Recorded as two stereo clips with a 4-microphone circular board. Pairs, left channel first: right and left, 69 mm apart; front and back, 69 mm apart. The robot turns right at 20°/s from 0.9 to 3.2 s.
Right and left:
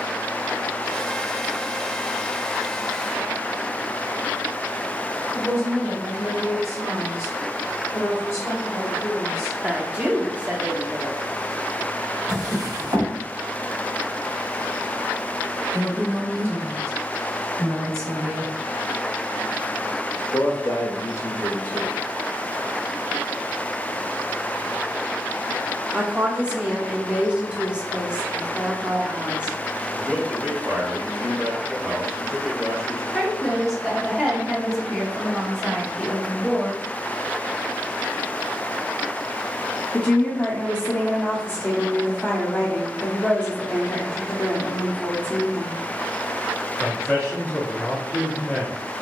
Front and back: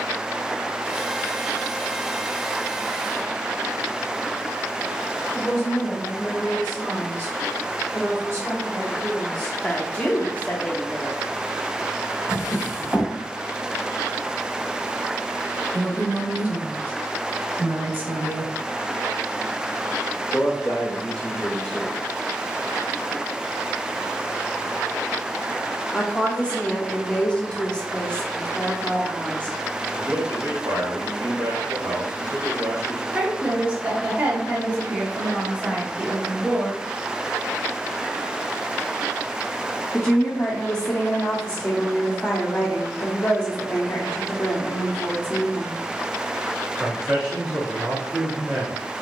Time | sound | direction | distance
5.3 | a woman speaking | 45° right | 1.4 m
9.6 | a woman speaking | 45° left | 0.7 m
12.3 | a drawer | 100° left | 0.9 m
15.7 | a woman speaking | 125° left | 1.3 m
20.3 | a man speaking | 75° right | 1.5 m
25.9 | a woman speaking | 45° left | 0.8 m
29.9 | a man speaking | 170° left | 1.5 m
33.1 | a woman speaking | straight behind | 0.9 m
39.9 | a woman speaking | 45° right | 0.8 m
46.8 | a man speaking | 110° right | 1.1 m